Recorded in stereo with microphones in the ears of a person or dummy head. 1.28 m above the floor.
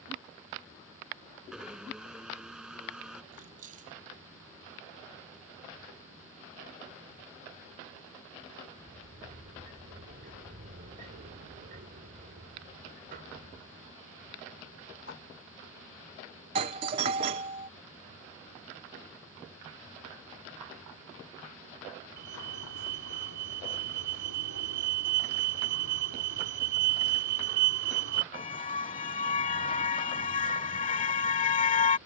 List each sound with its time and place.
1.5 s a blender: 5° right (ahead or behind)
3.3 s keys jangling: 40° right (ahead or behind)
8.8 s a sliding door: 45° right (ahead or behind)
15.1 s a whoosh: 60° left (ahead or behind)
16.6 s a doorbell: 30° right (ahead or behind)
22.2 s a fire alarm: 65° right (ahead or behind)
28.3 s a car horn: 35° left (ahead or behind)